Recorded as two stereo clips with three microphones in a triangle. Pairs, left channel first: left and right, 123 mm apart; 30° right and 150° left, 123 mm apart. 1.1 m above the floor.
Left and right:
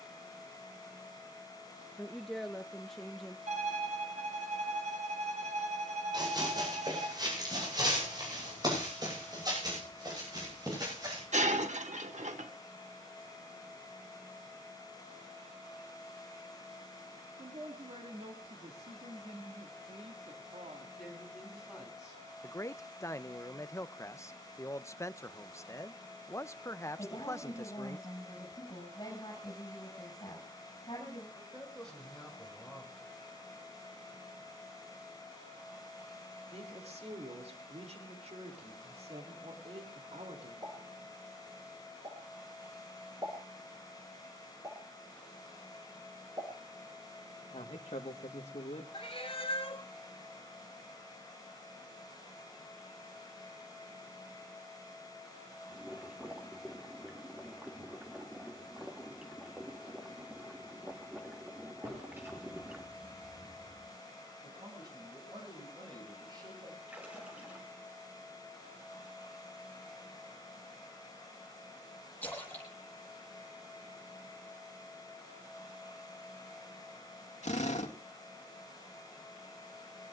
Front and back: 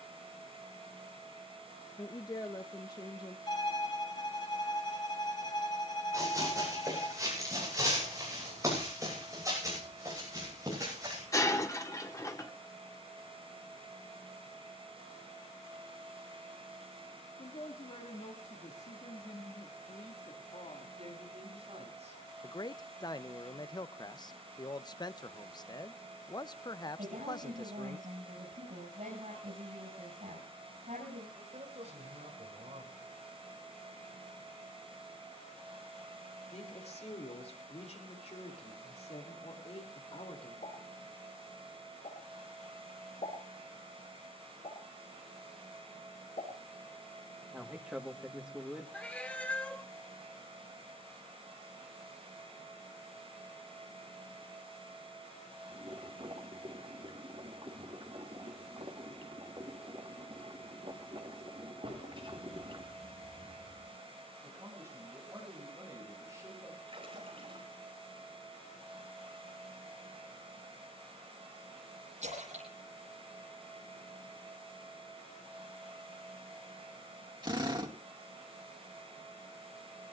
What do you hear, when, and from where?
2.0 s a woman speaking: 5° left, 0.6 m
3.5 s a violin: 80° right, 2.5 m
6.1 s running footsteps: 145° right, 9.5 m
11.3 s breaking glass: 95° right, 1.5 m
17.4 s a man speaking: 60° right, 2 m
21.0 s a woman speaking: 175° right, 8.5 m
22.4 s a man speaking: 25° left, 0.6 m
27.0 s a woman speaking: 140° left, 6 m
31.4 s a man speaking: 175° left, 6.5 m
36.5 s a woman speaking: 60° right, 3 m
40.6 s a pop: 30° right, 5.5 m
47.5 s a man speaking: 65° left, 1.3 m
48.9 s a cat meowing: 50° left, 0.9 m
55.7 s boiling: 165° right, 2.5 m
61.8 s a drawer: 165° right, 9.5 m
64.4 s a man speaking: 145° right, 7 m
66.9 s a splash: 165° right, 5.5 m
72.2 s a splash: 165° left, 9 m
77.4 s a drill: 100° left, 2 m